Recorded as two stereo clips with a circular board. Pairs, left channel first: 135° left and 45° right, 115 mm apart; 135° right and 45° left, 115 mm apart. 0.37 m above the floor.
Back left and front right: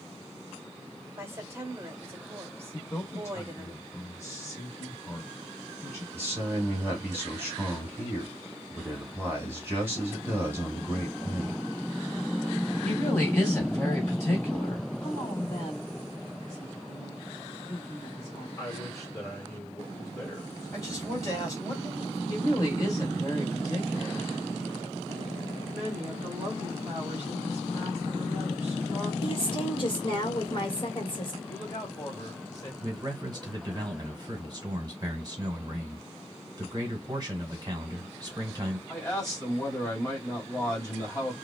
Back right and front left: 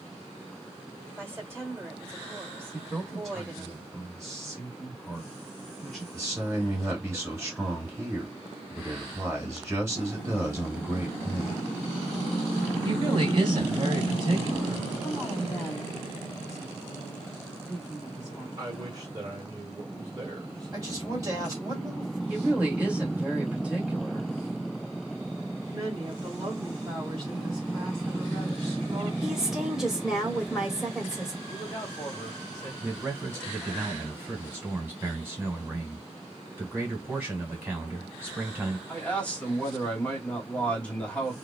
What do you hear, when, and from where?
1.2 s a woman speaking: straight ahead, 1.2 m
2.7 s a man speaking: 140° left, 1.1 m
6.1 s a man speaking: 5° left, 1.5 m
12.8 s a woman speaking: 70° left, 1.6 m
15.0 s a woman speaking: 125° left, 1.4 m
18.6 s a man speaking: 85° left, 1.4 m
20.7 s a man speaking: 85° left, 1.6 m
22.3 s a woman speaking: 115° left, 1.1 m
25.7 s a woman speaking: 25° left, 1.5 m
29.2 s a woman speaking: 130° left, 1.2 m
31.5 s a man speaking: straight behind, 1.2 m
32.8 s a man speaking: 15° right, 1.3 m
38.9 s a man speaking: 160° left, 1.7 m